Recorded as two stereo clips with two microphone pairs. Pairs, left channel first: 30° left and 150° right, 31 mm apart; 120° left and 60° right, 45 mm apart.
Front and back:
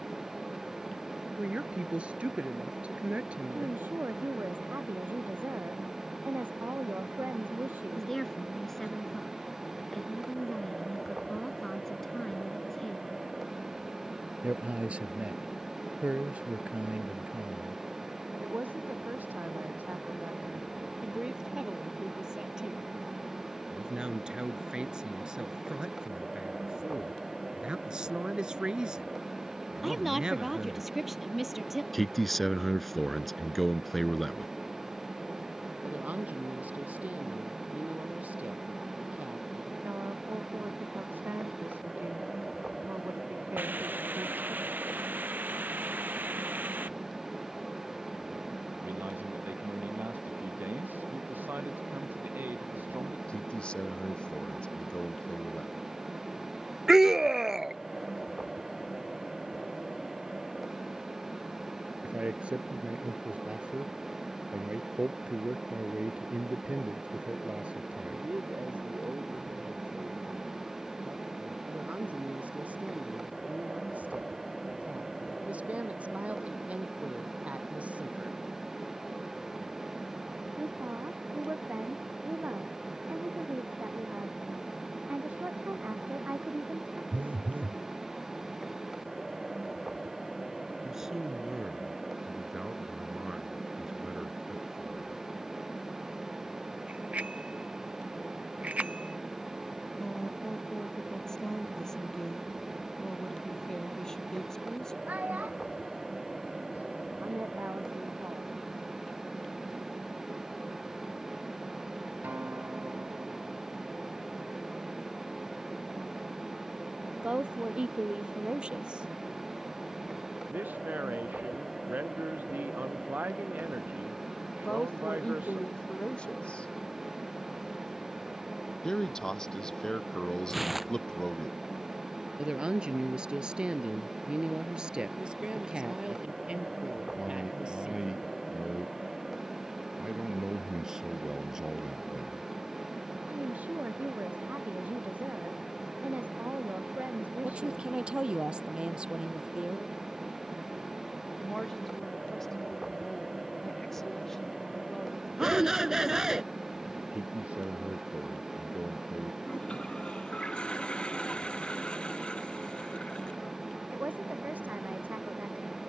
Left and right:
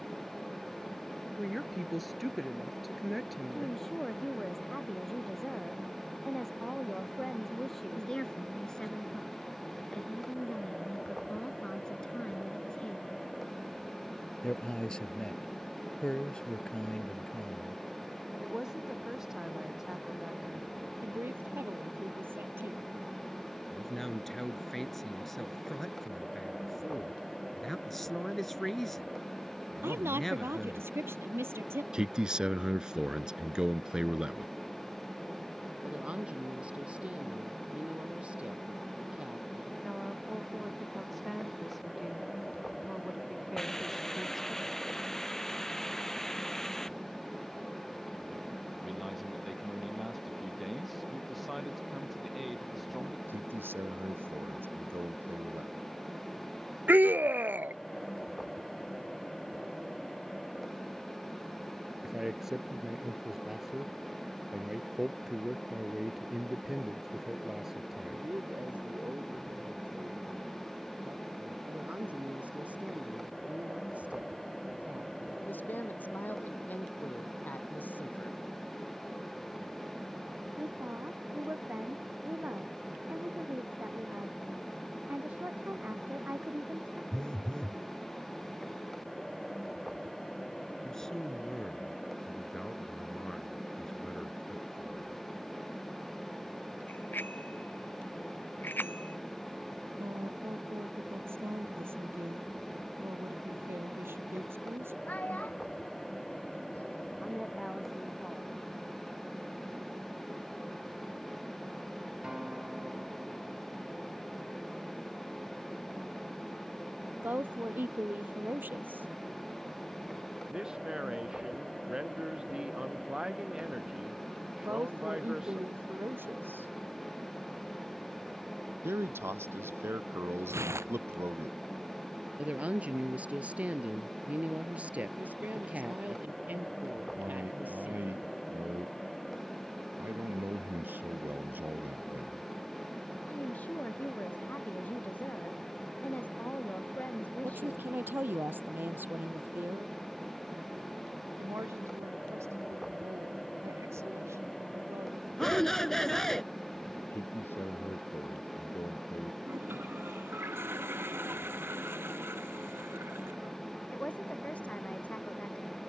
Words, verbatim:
Were your people stupid enough to connect to me? I'm sure you were as happy as you deserve, and as all your friends wish you. Therefore, in seventh month, at even dawn, you put all thoughts of time out of his head. Their eyes had met. Hers were kind and calm. It wasn't the first time I had tackled that man. He breathed heavily through his set teeth. I've known Toad fancy himself frightfully bad before, without the slightest reason. I have not forgot your description of Mister Tip. Take these seven hundred florins and go and play roulette with me. The ingenues were standing, leaning on their stick, the cat. Now our poor boy could not stand this ordeal, nor would it be fair to his sportsman. Realizing that they can only last a few days, we've decided to come to the aid of the stronger. Take these seven hundred florins and go and play roulette with me. If I accepted my uncle's offer, I might hope to work my way to independence without loss of time. Did as the old woman had told him. Time and other ingenues were standing, leaning on his stick, the cat. Miss Grammont smiled intensely at Miss Simper. We saw, we were friends, we loved, and we believed that we loved. And a short time after, I could even touch you. You soon learned that the doubt in her mind was better kept from her. Now our poor boy could not stand this ordeal, nor would it be fair he should be exposed. I asked you to leave. I met Alice in the hall. Both were equally ferocious. This narration renders the unflagging energy shown by her. Both were equally ferocious. Harry tossed his fair curls and looked roguish. Other ingenue was still standing, leaning on her stick. Miss Grammont smiled intensely at Miss Simper. I, er, I don't know him so well as all that, then. I am sure you were as happy as you deserve, and as all your friends wish you. What truth can I tell you? Asked the man, sweating with fear. The margins were encrusted with mold, that exhalation had a well-defined... Take these seven hundred florins and go and play with... It wasn't the first time I had tackled that man.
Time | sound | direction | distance
1.4 | a woman speaking | 150° right | ?
3.5 | a woman speaking | 155° right | ?
7.9 | a woman speaking | 85° left | ?
14.4 | a man speaking | 175° right | ?
18.4 | a woman speaking | 140° right | ?
21.0 | a woman speaking | 85° right | ?
23.7 | a man speaking | 160° right | ?
29.8 | a woman speaking | 70° right | ?
31.9 | a man speaking | 45° right | ?
35.8 | a woman speaking | 120° right | ?
39.8 | a woman speaking | 150° right | ?
43.6 | a hiss | 160° right | ?
48.8 | a man speaking | 150° right | ?
53.3 | a man speaking | 25° right | ?
56.9 | a scream | 85° right | ?
62.0 | a man speaking | 135° right | ?
68.1 | a man speaking | 115° right | ?
71.7 | a woman speaking | 115° right | ?
75.5 | a man speaking | 165° left | ?
80.6 | a woman speaking | 115° right | ?
87.1 | a phone buzzing | 165° right | ?
90.8 | a man speaking | 170° left | ?
96.9 | a bicycle bell | 165° left | ?
100.0 | a woman speaking | 40° right | ?
105.1 | a child speaking | 175° left | ?
107.2 | a woman speaking | 150° right | ?
112.2 | a guitar | 135° right | ?
117.2 | a woman speaking | 100° right | ?
120.5 | a man speaking | 135° right | ?
124.6 | a woman speaking | 20° right | ?
128.8 | a man speaking | 40° right | ?
130.5 | tearing paper | 65° right | ?
132.4 | a woman speaking | 105° right | ?
135.2 | a man speaking | 100° right | ?
137.2 | a man speaking | 85° right | ?
143.3 | a woman speaking | 175° left | ?
147.4 | a woman speaking | 95° right | ?
151.4 | a woman speaking | 50° right | ?
155.4 | a shout | straight behind | ?
157.1 | a man speaking | 160° left | ?
159.4 | a toilet flushing | 25° right | ?
163.9 | a woman speaking | straight behind | ?